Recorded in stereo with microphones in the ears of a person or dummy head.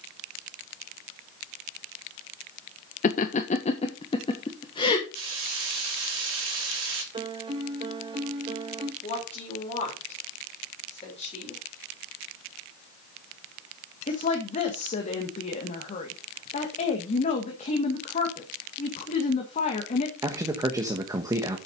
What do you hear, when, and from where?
3.0 s laughter: 35° left (ahead or behind), 0.6 m; by 5.0 s 20° left (ahead or behind), 1.6 m
5.2 s frying: 70° right (ahead or behind), 3 m
7.1 s a piano: 30° right (ahead or behind), 1.4 m
9.0 s a woman speaking: 35° left (ahead or behind), 5 m
14.1 s a woman speaking: 40° left (ahead or behind), 1.4 m
20.2 s a man speaking: 20° right (ahead or behind), 1.2 m